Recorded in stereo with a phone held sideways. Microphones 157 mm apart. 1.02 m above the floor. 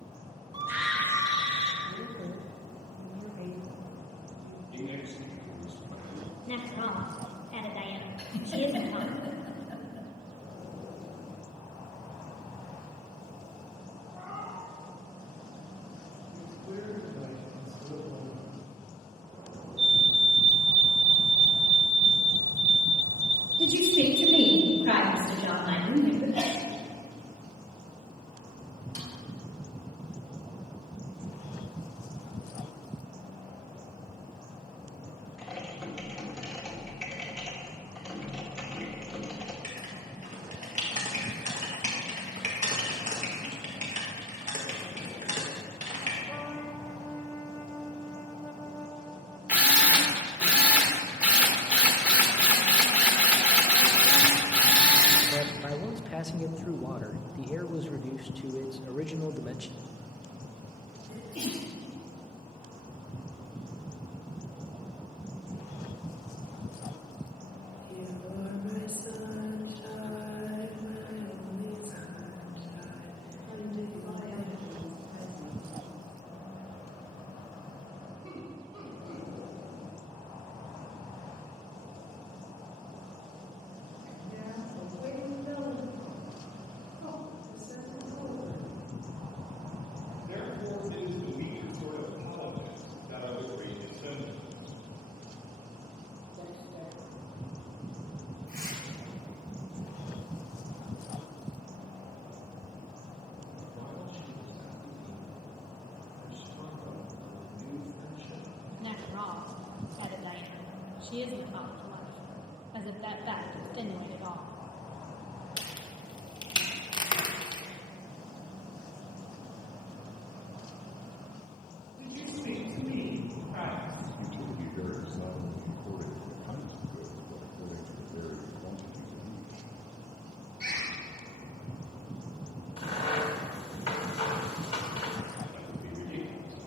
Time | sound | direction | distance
0.5 | a scream | 25° right (ahead or behind) | 0.5 m
1.9 | a woman speaking | 45° right (ahead or behind) | 1.0 m
4.7 | a man speaking | 40° right (ahead or behind) | 1.9 m
6.5 | a woman speaking | 45° left (ahead or behind) | 1.1 m
8.2 | a giggle | 5° left (ahead or behind) | 2 m
14.1 | a cat meowing | 15° right (ahead or behind) | 2.5 m
16.3 | a man speaking | 55° right (ahead or behind) | 3.5 m
19.8 | a fire alarm | 50° right (ahead or behind) | 2.5 m
23.6 | a woman speaking | 60° right (ahead or behind) | 2.5 m
26.2 | a sneeze | 55° right (ahead or behind) | 3.5 m
28.9 | a snare drum | 55° right (ahead or behind) | 1.2 m
35.4 | typing on a keyboard | centre (ahead or behind) | 1.9 m
39.6 | writing | 55° right (ahead or behind) | 1.6 m
46.2 | a trumpet | 15° left (ahead or behind) | 0.7 m
49.5 | a drill | 5° right (ahead or behind) | 1.4 m
55.3 | a man speaking | 5° left (ahead or behind) | 0.5 m
61.1 | a sneeze | 55° right (ahead or behind) | 3.5 m
67.6 | singing | 10° left (ahead or behind) | 1.1 m
73.5 | a woman speaking | 35° right (ahead or behind) | 2 m
78.2 | laughter | 30° right (ahead or behind) | 3 m
84.0 | a woman speaking | 75° right (ahead or behind) | 3 m
90.2 | a man speaking | 70° right (ahead or behind) | 3 m
96.4 | footsteps | 30° right (ahead or behind) | 2 m
98.5 | tearing paper | 85° right | 3.5 m
103.7 | a man speaking | 40° right (ahead or behind) | 4 m
108.8 | a woman speaking | 35° right (ahead or behind) | 0.8 m
115.6 | a crack | 30° left (ahead or behind) | 0.9 m
122.0 | a woman speaking | 65° right (ahead or behind) | 3.5 m
124.2 | a man speaking | 40° left (ahead or behind) | 0.6 m
130.6 | a bird | 80° right | 3.5 m
132.8 | a crack | 35° left (ahead or behind) | 1.6 m
135.5 | a man speaking | 50° right (ahead or behind) | 2.5 m